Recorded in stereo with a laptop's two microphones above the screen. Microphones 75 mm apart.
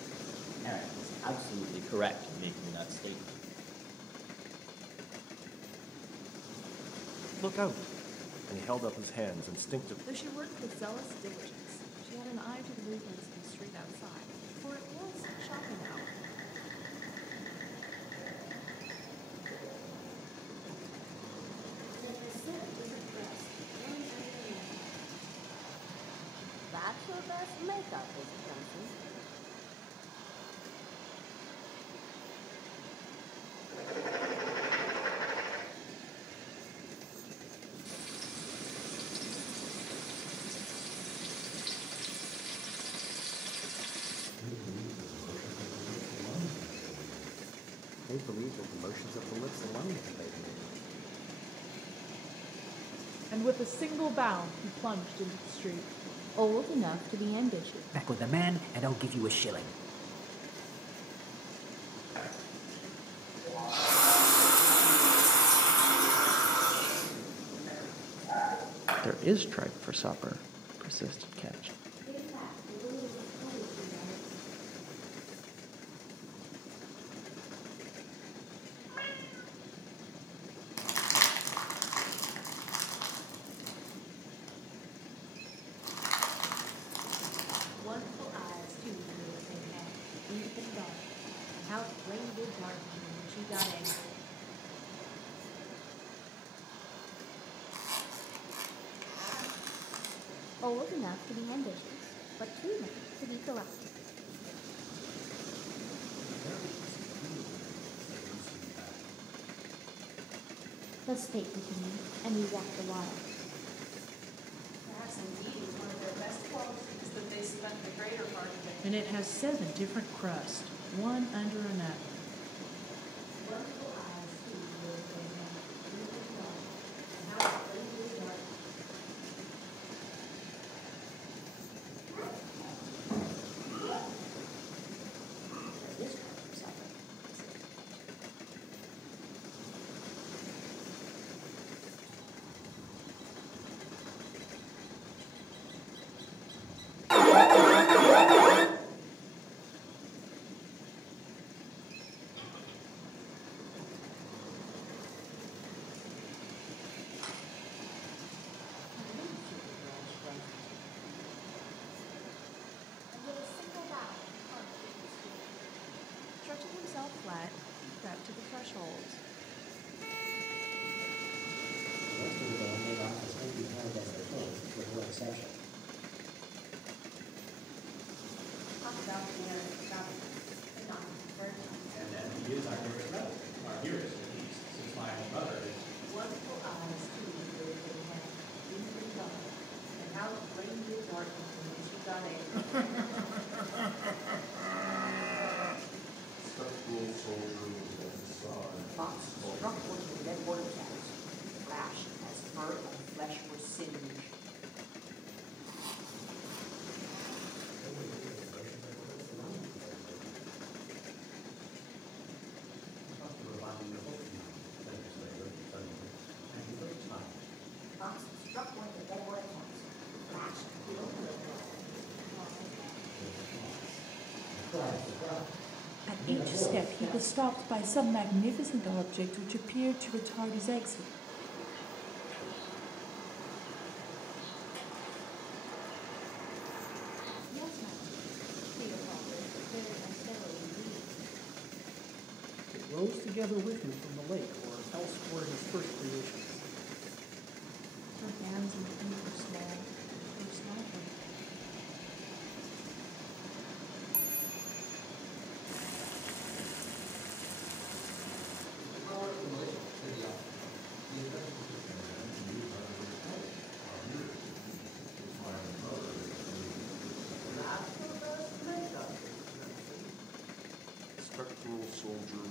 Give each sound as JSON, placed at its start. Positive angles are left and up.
{"t": 0.6, "sound": "a man speaking", "side_deg": 45, "distance_m": 2.0}
{"t": 7.4, "sound": "a man speaking", "side_deg": 20, "distance_m": 0.7}
{"t": 10.1, "sound": "a woman speaking", "side_deg": 5, "distance_m": 1.4}
{"t": 15.2, "sound": "typing on a keyboard", "side_deg": 75, "distance_m": 3.5}
{"t": 21.9, "sound": "a woman speaking", "side_deg": -70, "distance_m": 3.0}
{"t": 26.7, "sound": "a woman speaking", "side_deg": -60, "distance_m": 0.6}
{"t": 33.7, "sound": "writing", "side_deg": 80, "distance_m": 7.0}
{"t": 37.9, "sound": "frying", "side_deg": 0, "distance_m": 5.5}
{"t": 44.4, "sound": "a man speaking", "side_deg": 65, "distance_m": 7.0}
{"t": 48.1, "sound": "a man speaking", "side_deg": 50, "distance_m": 0.6}
{"t": 53.3, "sound": "a woman speaking", "side_deg": -15, "distance_m": 0.5}
{"t": 56.4, "sound": "a woman speaking", "side_deg": -65, "distance_m": 0.7}
{"t": 57.9, "sound": "a man speaking", "side_deg": -30, "distance_m": 0.5}
{"t": 62.1, "sound": "a running tap", "side_deg": 60, "distance_m": 4.5}
{"t": 69.0, "sound": "a woman speaking", "side_deg": -15, "distance_m": 0.5}
{"t": 72.0, "sound": "a woman speaking", "side_deg": 80, "distance_m": 6.5}
{"t": 78.9, "sound": "a cat meowing", "side_deg": 35, "distance_m": 2.0}
{"t": 80.8, "sound": "crumpling", "side_deg": 45, "distance_m": 1.8}
{"t": 87.8, "sound": "a woman speaking", "side_deg": -15, "distance_m": 1.3}
{"t": 93.5, "sound": "scissors", "side_deg": -55, "distance_m": 2.0}
{"t": 97.7, "sound": "a squeak", "side_deg": -45, "distance_m": 1.0}
{"t": 100.6, "sound": "a woman speaking", "side_deg": 50, "distance_m": 0.7}
{"t": 106.2, "sound": "a man speaking", "side_deg": 30, "distance_m": 4.5}
{"t": 111.1, "sound": "a woman speaking", "side_deg": 10, "distance_m": 0.9}
{"t": 114.9, "sound": "a woman speaking", "side_deg": 50, "distance_m": 5.0}
{"t": 118.8, "sound": "a woman speaking", "side_deg": -10, "distance_m": 1.4}
{"t": 123.3, "sound": "a woman speaking", "side_deg": 85, "distance_m": 4.5}
{"t": 127.4, "sound": "a clap", "side_deg": 70, "distance_m": 1.8}
{"t": 132.1, "sound": "a child speaking", "side_deg": 45, "distance_m": 6.5}
{"t": 135.8, "sound": "a woman speaking", "side_deg": 80, "distance_m": 2.5}
{"t": 142.1, "sound": "a bird", "side_deg": -80, "distance_m": 3.0}
{"t": 147.1, "sound": "an alarm", "side_deg": 5, "distance_m": 1.9}
{"t": 152.3, "sound": "a cough", "side_deg": 65, "distance_m": 4.5}
{"t": 157.2, "sound": "a camera shutter", "side_deg": -60, "distance_m": 1.8}
{"t": 158.9, "sound": "a woman speaking", "side_deg": -75, "distance_m": 2.0}
{"t": 163.1, "sound": "a woman speaking", "side_deg": -60, "distance_m": 2.0}
{"t": 166.4, "sound": "a woman speaking", "side_deg": -5, "distance_m": 0.9}
{"t": 170.0, "sound": "a violin", "side_deg": 25, "distance_m": 0.7}
{"t": 172.1, "sound": "a man speaking", "side_deg": -70, "distance_m": 2.5}
{"t": 178.8, "sound": "a woman speaking", "side_deg": 65, "distance_m": 4.0}
{"t": 181.9, "sound": "a man speaking", "side_deg": 35, "distance_m": 3.0}
{"t": 186.0, "sound": "a woman speaking", "side_deg": 45, "distance_m": 5.0}
{"t": 192.5, "sound": "laughter", "side_deg": -60, "distance_m": 1.6}
{"t": 196.4, "sound": "a man speaking", "side_deg": 65, "distance_m": 5.0}
{"t": 199.0, "sound": "a woman speaking", "side_deg": -30, "distance_m": 1.9}
{"t": 205.6, "sound": "a squeak", "side_deg": -80, "distance_m": 3.0}
{"t": 207.8, "sound": "a man speaking", "side_deg": 45, "distance_m": 5.0}
{"t": 213.1, "sound": "a man speaking", "side_deg": 65, "distance_m": 5.5}
{"t": 218.0, "sound": "a woman speaking", "side_deg": 55, "distance_m": 4.0}
{"t": 220.9, "sound": "a woman speaking", "side_deg": -40, "distance_m": 2.0}
{"t": 223.2, "sound": "a man speaking", "side_deg": 45, "distance_m": 4.5}
{"t": 226.1, "sound": "a woman speaking", "side_deg": -35, "distance_m": 1.4}
{"t": 231.3, "sound": "a bird", "side_deg": 30, "distance_m": 1.9}
{"t": 237.5, "sound": "a woman speaking", "side_deg": 70, "distance_m": 1.7}
{"t": 242.7, "sound": "a man speaking", "side_deg": -35, "distance_m": 1.0}
{"t": 248.2, "sound": "a woman speaking", "side_deg": -70, "distance_m": 1.3}
{"t": 251.2, "sound": "footsteps", "side_deg": 0, "distance_m": 1.1}
{"t": 254.1, "sound": "a chime", "side_deg": -30, "distance_m": 0.6}
{"t": 255.7, "sound": "boiling", "side_deg": 35, "distance_m": 1.2}
{"t": 258.8, "sound": "a man speaking", "side_deg": 80, "distance_m": 7.5}
{"t": 261.9, "sound": "a man speaking", "side_deg": 65, "distance_m": 7.5}
{"t": 267.5, "sound": "a woman speaking", "side_deg": 80, "distance_m": 3.0}
{"t": 271.2, "sound": "a man speaking", "side_deg": -15, "distance_m": 0.8}